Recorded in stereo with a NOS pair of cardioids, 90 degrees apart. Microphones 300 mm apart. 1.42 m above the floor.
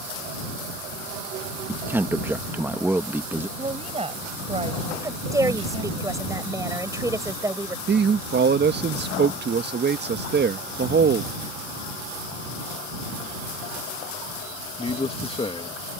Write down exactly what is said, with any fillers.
Can't object to my worldly position. How dare you speak to us in that manner and treat us as though we were... He who followed us and spoke to us awaits us there. Behold. Needless to say,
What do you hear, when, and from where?
1.7 s a man speaking: 5° right
3.6 s a woman speaking: 20° right
5.0 s a woman speaking: 10° right
7.9 s a man speaking: 35° right
14.8 s a man speaking: 20° left